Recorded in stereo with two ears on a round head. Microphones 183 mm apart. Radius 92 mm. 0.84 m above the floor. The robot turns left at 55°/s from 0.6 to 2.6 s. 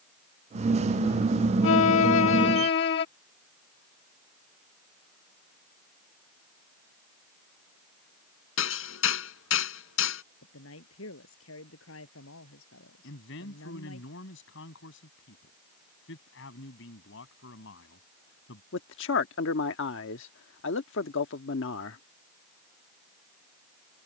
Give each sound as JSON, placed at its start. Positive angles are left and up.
{"t": 1.6, "sound": "a violin", "azimuth_deg": 110}
{"t": 8.6, "sound": "hammering", "side_deg": 75}
{"t": 10.4, "sound": "a man speaking", "side_deg": 70}
{"t": 13.0, "sound": "a man speaking", "side_deg": 65}
{"t": 18.7, "sound": "a man speaking", "side_deg": 65}